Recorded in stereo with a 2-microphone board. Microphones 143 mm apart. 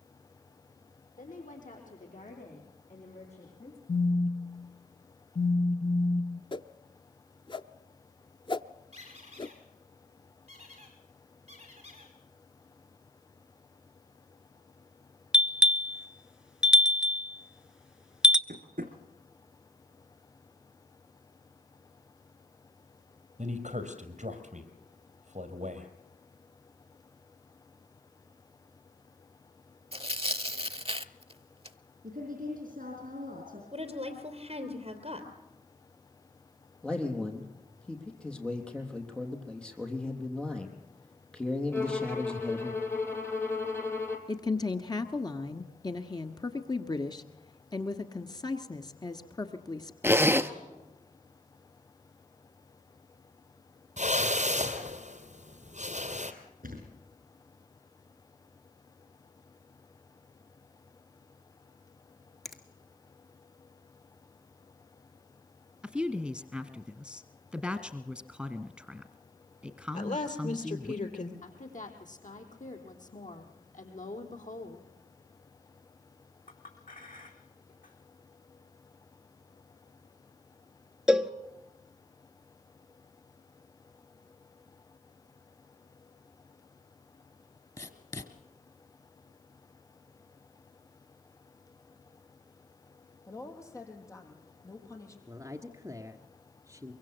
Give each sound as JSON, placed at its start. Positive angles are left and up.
{"t": 1.2, "sound": "a woman speaking", "side_deg": 70, "distance_m": 4.5}
{"t": 3.9, "sound": "a phone buzzing", "side_deg": 50, "distance_m": 0.5}
{"t": 6.5, "sound": "a whoosh", "side_deg": 35, "distance_m": 0.6}
{"t": 8.9, "sound": "a squeak", "side_deg": -45, "distance_m": 8.0}
{"t": 15.3, "sound": "a bell", "side_deg": -5, "distance_m": 0.8}
{"t": 18.5, "sound": "tapping", "side_deg": -80, "distance_m": 2.5}
{"t": 23.4, "sound": "a man speaking", "side_deg": -55, "distance_m": 3.0}
{"t": 29.9, "sound": "tearing paper", "side_deg": -40, "distance_m": 0.6}
{"t": 32.0, "sound": "a woman speaking", "side_deg": -70, "distance_m": 4.5}
{"t": 33.7, "sound": "a woman speaking", "side_deg": -45, "distance_m": 2.5}
{"t": 36.8, "sound": "a man speaking", "side_deg": 5, "distance_m": 3.5}
{"t": 41.7, "sound": "a violin", "side_deg": 15, "distance_m": 2.5}
{"t": 44.3, "sound": "a woman speaking", "side_deg": 30, "distance_m": 1.3}
{"t": 50.0, "sound": "a zipper", "side_deg": -15, "distance_m": 0.8}
{"t": 54.0, "sound": "a whoosh", "side_deg": -60, "distance_m": 1.9}
{"t": 56.6, "sound": "a thud", "side_deg": -75, "distance_m": 7.0}
{"t": 62.5, "sound": "a finger snap", "side_deg": 0, "distance_m": 1.4}
{"t": 65.8, "sound": "a woman speaking", "side_deg": -5, "distance_m": 1.1}
{"t": 69.9, "sound": "a woman speaking", "side_deg": 60, "distance_m": 3.0}
{"t": 71.4, "sound": "a woman speaking", "side_deg": 65, "distance_m": 3.5}
{"t": 76.5, "sound": "a clink", "side_deg": 70, "distance_m": 3.5}
{"t": 81.1, "sound": "a cowbell", "side_deg": -5, "distance_m": 0.7}
{"t": 87.8, "sound": "writing", "side_deg": 25, "distance_m": 1.6}
{"t": 93.3, "sound": "a woman speaking", "side_deg": 20, "distance_m": 4.0}
{"t": 95.3, "sound": "a woman speaking", "side_deg": -20, "distance_m": 1.5}